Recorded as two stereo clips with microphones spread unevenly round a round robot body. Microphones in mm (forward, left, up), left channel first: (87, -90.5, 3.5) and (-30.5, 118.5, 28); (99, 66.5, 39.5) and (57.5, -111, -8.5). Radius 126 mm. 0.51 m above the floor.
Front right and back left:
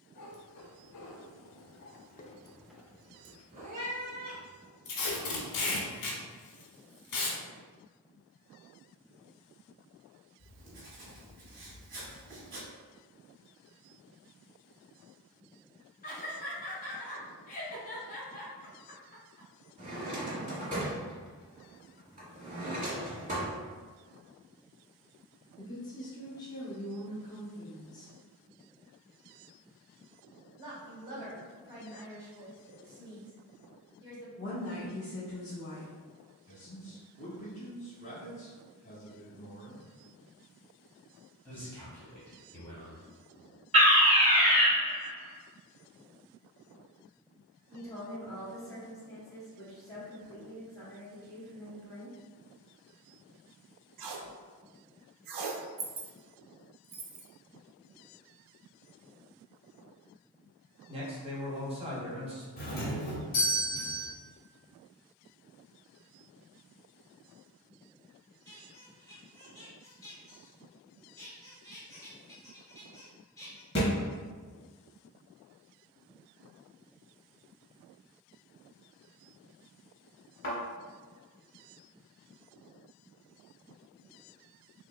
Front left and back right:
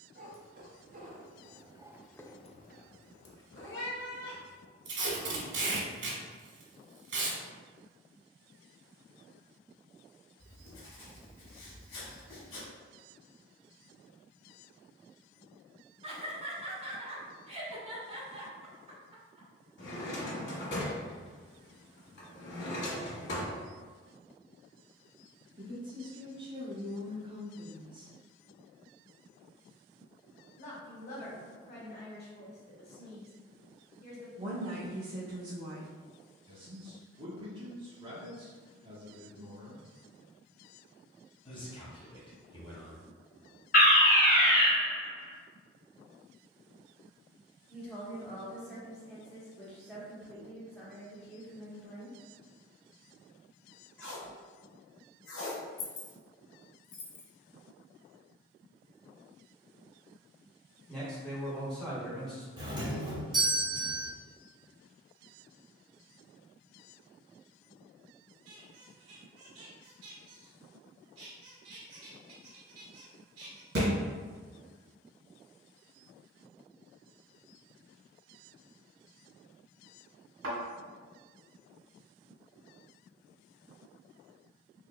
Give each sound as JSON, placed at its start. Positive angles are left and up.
{"t": 0.1, "sound": "a cat meowing", "azimuth_deg": -80, "distance_m": 1.4}
{"t": 4.8, "sound": "tape being pulled", "azimuth_deg": -80, "distance_m": 1.1}
{"t": 10.4, "sound": "writing", "azimuth_deg": 80, "distance_m": 1.6}
{"t": 16.0, "sound": "laughter", "azimuth_deg": -95, "distance_m": 1.1}
{"t": 19.8, "sound": "a drawer", "azimuth_deg": 60, "distance_m": 1.3}
{"t": 25.6, "sound": "a woman speaking", "azimuth_deg": -120, "distance_m": 0.9}
{"t": 30.6, "sound": "a woman speaking", "azimuth_deg": 40, "distance_m": 1.9}
{"t": 34.4, "sound": "a woman speaking", "azimuth_deg": -105, "distance_m": 1.2}
{"t": 36.5, "sound": "a man speaking", "azimuth_deg": -100, "distance_m": 1.3}
{"t": 41.5, "sound": "a man speaking", "azimuth_deg": 10, "distance_m": 1.5}
{"t": 43.7, "sound": "a fire alarm", "azimuth_deg": 70, "distance_m": 1.8}
{"t": 47.7, "sound": "a woman speaking", "azimuth_deg": -40, "distance_m": 1.2}
{"t": 54.0, "sound": "tape being pulled", "azimuth_deg": 125, "distance_m": 0.6}
{"t": 55.8, "sound": "keys jangling", "azimuth_deg": 115, "distance_m": 0.6}
{"t": 60.9, "sound": "a man speaking", "azimuth_deg": 180, "distance_m": 0.9}
{"t": 62.6, "sound": "a doorbell", "azimuth_deg": -75, "distance_m": 1.4}
{"t": 68.5, "sound": "a squeak", "azimuth_deg": -140, "distance_m": 1.0}
{"t": 73.8, "sound": "a thud", "azimuth_deg": -130, "distance_m": 1.7}
{"t": 80.4, "sound": "a thud", "azimuth_deg": -115, "distance_m": 1.8}